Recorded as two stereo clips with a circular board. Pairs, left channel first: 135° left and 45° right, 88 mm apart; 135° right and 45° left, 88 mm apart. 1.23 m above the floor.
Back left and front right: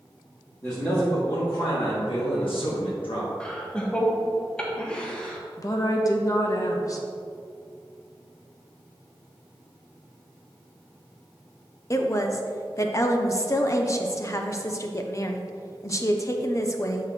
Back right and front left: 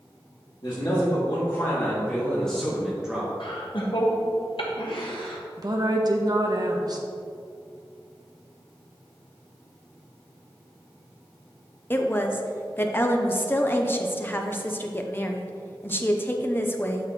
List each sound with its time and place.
0.6 s a man speaking: 175° right, 2.5 m; by 3.3 s 120° left, 1.9 m
3.4 s laughter: 145° right, 1.6 m
5.6 s a woman speaking: 85° left, 0.9 m
11.9 s a woman speaking: 170° left, 0.7 m